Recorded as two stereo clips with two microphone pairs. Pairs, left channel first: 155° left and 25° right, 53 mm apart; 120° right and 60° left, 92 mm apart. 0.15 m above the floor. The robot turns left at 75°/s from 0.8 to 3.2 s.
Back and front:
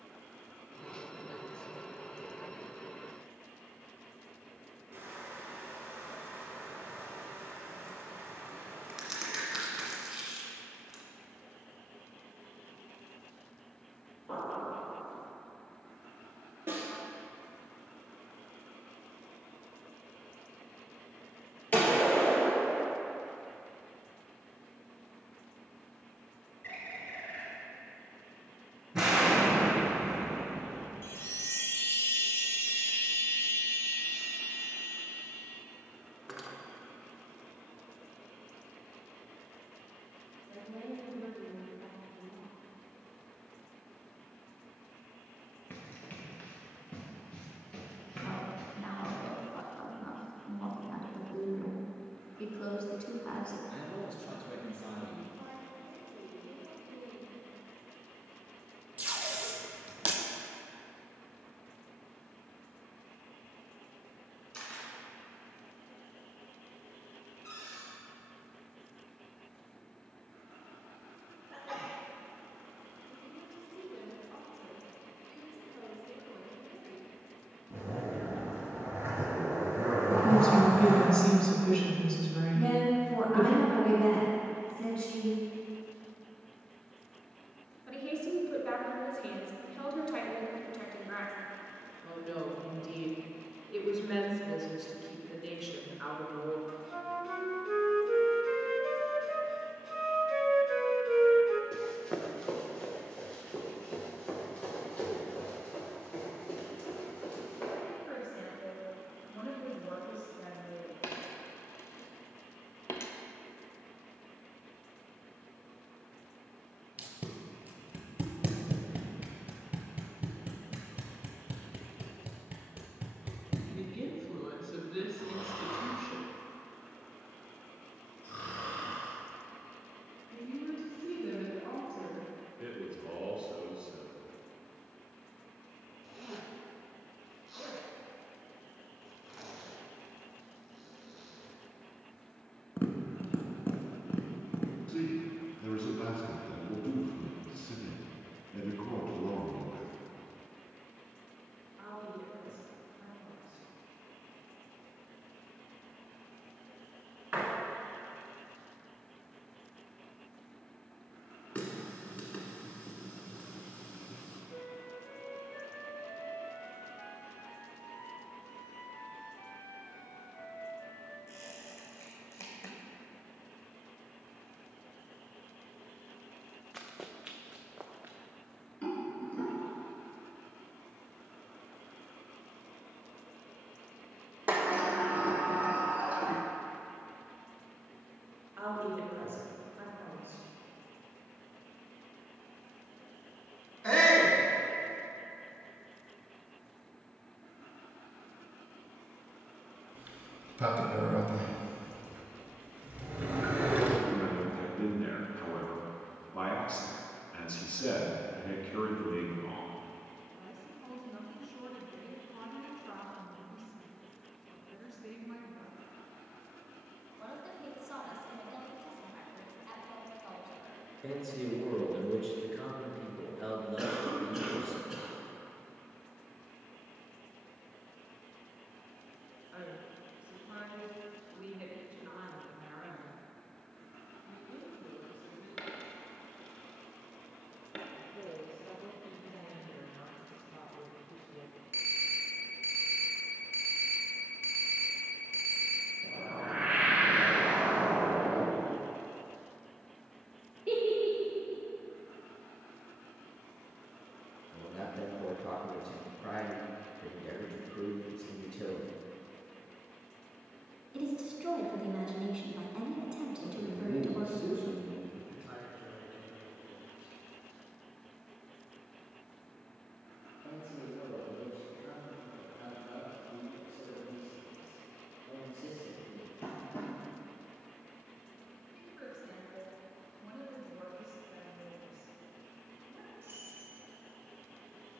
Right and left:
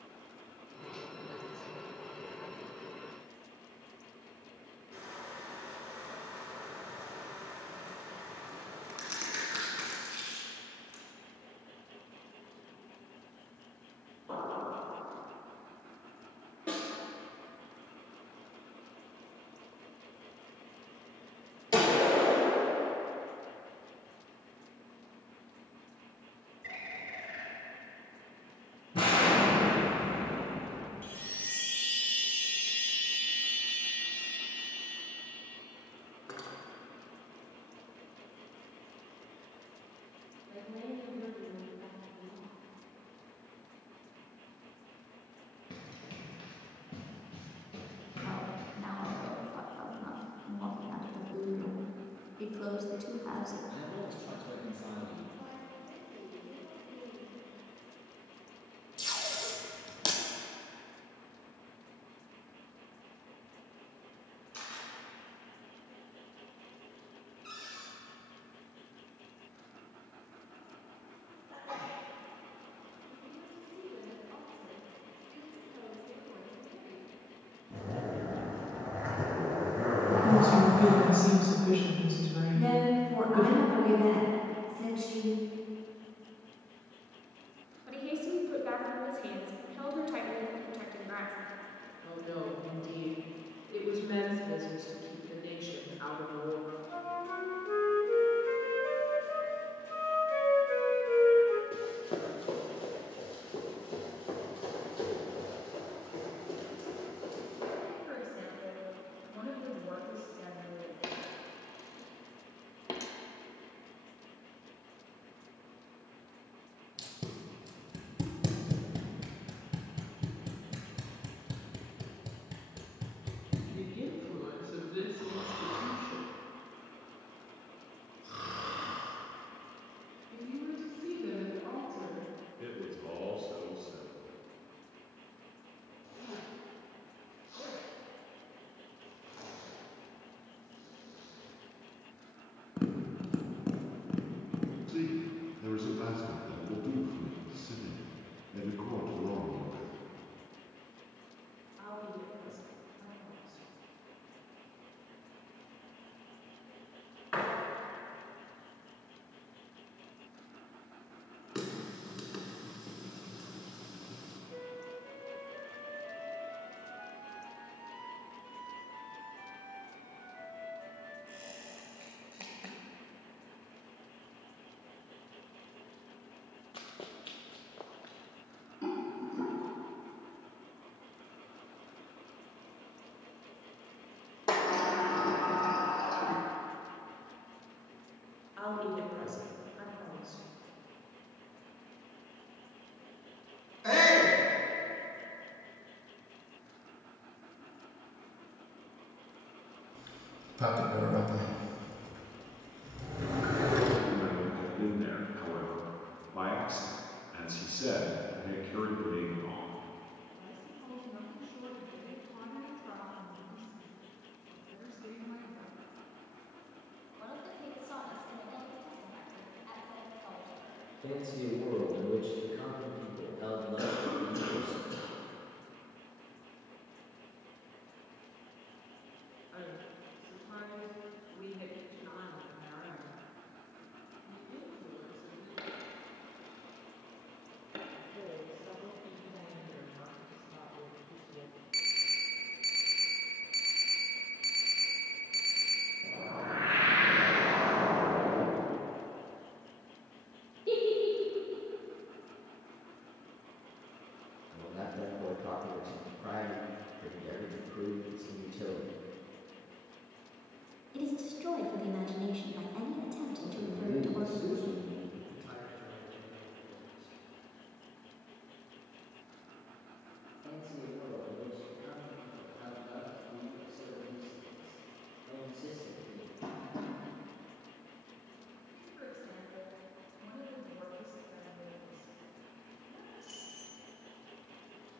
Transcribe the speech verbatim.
Like many Filipinos practice law. Well, now that we've talked about enough, I'm walking out of the blue room. We close the two halves of. I have always tried to reconcile you. But really, you don't need. If you want to see women falter, do suppose they were going to marry. Once you feel conceived sufficient, Missus Vrain. No, for I Bef- have a way back, said she. But he hastily put back Rula's hands and held her tightly in a protecting grasp. Oh no, indeed. It was men's business to keep the nation out of war. Say, for example, one of your dwarfish said, The influence of this institution. If you were to see them at the altar. It was all so simple. See, there is a basket that will do for me to sit in, and a cord to lower me with. I'll be there presently, I promise you. I'll be there presently, I promise you. Hey! Pocket door open. You might not have been there, however, by accident. As he said, I had carried the baby on. I suppose nothing short of getting caught in a trap will make me sleepy. I'd better save my breath. One of the pigs sought us in a delicatessen breakfast at the Galgenberg. Fancy a world in which the common people held life to be personal. Oh, suppose we hit Kitchen Island on our own. The influence of this. Okay, several pieces of land here marked the spot where the pigs will. I will not therefore talk of its impropriety, but endeavor to prove its inutility. It is destroyed for the imagination by any attempt to refer it to articles. Susan retired to her general quarters. Fancy a world in which the common people held love to be a sort of uselessness. Oh, insist if you do. Say, for example, one of the dwarfish said,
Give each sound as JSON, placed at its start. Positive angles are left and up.
{"t": 4.9, "sound": "crushing", "azimuth_deg": -5, "distance_m": 1.8}
{"t": 9.0, "sound": "a crack", "azimuth_deg": 45, "distance_m": 1.6}
{"t": 14.3, "sound": "an explosion", "azimuth_deg": 155, "distance_m": 2.5}
{"t": 16.7, "sound": "a snare drum", "azimuth_deg": -50, "distance_m": 1.5}
{"t": 21.7, "sound": "a gunshot", "azimuth_deg": -160, "distance_m": 2.5}
{"t": 26.6, "sound": "a bird", "azimuth_deg": 130, "distance_m": 1.4}
{"t": 28.9, "sound": "an explosion", "azimuth_deg": -105, "distance_m": 1.6}
{"t": 31.0, "sound": "a chime", "azimuth_deg": 170, "distance_m": 0.5}
{"t": 36.3, "sound": "cutlery clinking", "azimuth_deg": -110, "distance_m": 0.7}
{"t": 40.5, "sound": "a woman speaking", "azimuth_deg": -45, "distance_m": 2.0}
{"t": 45.7, "sound": "running footsteps", "azimuth_deg": -155, "distance_m": 1.6}
{"t": 48.2, "sound": "a woman speaking", "azimuth_deg": 145, "distance_m": 1.1}
{"t": 53.7, "sound": "a man speaking", "azimuth_deg": -140, "distance_m": 2.0}
{"t": 55.3, "sound": "a woman speaking", "azimuth_deg": -15, "distance_m": 1.5}
{"t": 59.0, "sound": "tape being pulled", "azimuth_deg": -85, "distance_m": 0.8}
{"t": 64.5, "sound": "a camera shutter", "azimuth_deg": -170, "distance_m": 1.9}
{"t": 67.4, "sound": "a cupboard door", "azimuth_deg": 150, "distance_m": 1.7}
{"t": 71.5, "sound": "a sneeze", "azimuth_deg": 65, "distance_m": 1.4}
{"t": 73.1, "sound": "a woman speaking", "azimuth_deg": 60, "distance_m": 1.0}
{"t": 77.7, "sound": "a zipper", "azimuth_deg": -10, "distance_m": 2.0}
{"t": 80.1, "sound": "a woman speaking", "azimuth_deg": -160, "distance_m": 1.4}
{"t": 82.5, "sound": "a woman speaking", "azimuth_deg": 165, "distance_m": 1.1}
{"t": 87.9, "sound": "a woman speaking", "azimuth_deg": 115, "distance_m": 1.1}
{"t": 92.0, "sound": "a woman speaking", "azimuth_deg": -105, "distance_m": 1.3}
{"t": 96.7, "sound": "a flute", "azimuth_deg": -100, "distance_m": 0.6}
{"t": 101.7, "sound": "running footsteps", "azimuth_deg": -125, "distance_m": 0.9}
{"t": 107.8, "sound": "a woman speaking", "azimuth_deg": -175, "distance_m": 1.8}
{"t": 111.0, "sound": "a dropped coin", "azimuth_deg": -175, "distance_m": 0.6}
{"t": 117.0, "sound": "tape being pulled", "azimuth_deg": 25, "distance_m": 0.8}
{"t": 123.7, "sound": "a woman speaking", "azimuth_deg": -140, "distance_m": 1.5}
{"t": 125.2, "sound": "snoring", "azimuth_deg": 175, "distance_m": 2.0}
{"t": 130.3, "sound": "a woman speaking", "azimuth_deg": 165, "distance_m": 1.4}
{"t": 132.6, "sound": "a man speaking", "azimuth_deg": 0, "distance_m": 1.1}
{"t": 136.0, "sound": "a zipper", "azimuth_deg": -110, "distance_m": 1.0}
{"t": 142.8, "sound": "tapping", "azimuth_deg": 160, "distance_m": 0.6}
{"t": 144.9, "sound": "a man speaking", "azimuth_deg": 165, "distance_m": 1.1}
{"t": 151.8, "sound": "a woman speaking", "azimuth_deg": -20, "distance_m": 1.7}
{"t": 157.3, "sound": "a door slam", "azimuth_deg": -55, "distance_m": 1.5}
{"t": 161.6, "sound": "a running tap", "azimuth_deg": 145, "distance_m": 1.1}
{"t": 164.5, "sound": "a flute", "azimuth_deg": 130, "distance_m": 0.9}
{"t": 171.3, "sound": "a squeak", "azimuth_deg": 130, "distance_m": 1.2}
{"t": 176.7, "sound": "running footsteps", "azimuth_deg": -120, "distance_m": 0.7}
{"t": 178.8, "sound": "a rattle", "azimuth_deg": -165, "distance_m": 2.5}
{"t": 184.5, "sound": "a sliding door", "azimuth_deg": -80, "distance_m": 1.0}
{"t": 188.6, "sound": "a woman speaking", "azimuth_deg": -20, "distance_m": 1.6}
{"t": 193.8, "sound": "a shout", "azimuth_deg": 165, "distance_m": 1.6}
{"t": 199.9, "sound": "a sliding door", "azimuth_deg": 20, "distance_m": 0.8}
{"t": 204.1, "sound": "a man speaking", "azimuth_deg": -175, "distance_m": 1.4}
{"t": 210.3, "sound": "a woman speaking", "azimuth_deg": -110, "distance_m": 1.3}
{"t": 217.2, "sound": "a woman speaking", "azimuth_deg": -75, "distance_m": 1.2}
{"t": 221.0, "sound": "a man speaking", "azimuth_deg": -120, "distance_m": 1.7}
{"t": 223.8, "sound": "a cough", "azimuth_deg": -100, "distance_m": 1.9}
{"t": 229.5, "sound": "a woman speaking", "azimuth_deg": -65, "distance_m": 1.2}
{"t": 234.3, "sound": "a woman speaking", "azimuth_deg": -165, "distance_m": 2.0}
{"t": 235.6, "sound": "a dropped coin", "azimuth_deg": 90, "distance_m": 0.8}
{"t": 238.0, "sound": "a woman speaking", "azimuth_deg": 110, "distance_m": 1.3}
{"t": 241.7, "sound": "an alarm", "azimuth_deg": -25, "distance_m": 1.6}
{"t": 246.0, "sound": "a whoosh", "azimuth_deg": 20, "distance_m": 1.1}
{"t": 250.7, "sound": "a giggle", "azimuth_deg": -85, "distance_m": 1.5}
{"t": 254.5, "sound": "a man speaking", "azimuth_deg": 105, "distance_m": 1.2}
{"t": 260.9, "sound": "a woman speaking", "azimuth_deg": 0, "distance_m": 1.0}
{"t": 263.4, "sound": "a man speaking", "azimuth_deg": -75, "distance_m": 2.0}
{"t": 265.3, "sound": "a man speaking", "azimuth_deg": -10, "distance_m": 1.5}
{"t": 270.4, "sound": "a man speaking", "azimuth_deg": 160, "distance_m": 1.3}
{"t": 276.4, "sound": "tapping", "azimuth_deg": -160, "distance_m": 1.4}
{"t": 278.7, "sound": "a woman speaking", "azimuth_deg": -90, "distance_m": 1.9}
{"t": 283.2, "sound": "keys jangling", "azimuth_deg": -25, "distance_m": 1.6}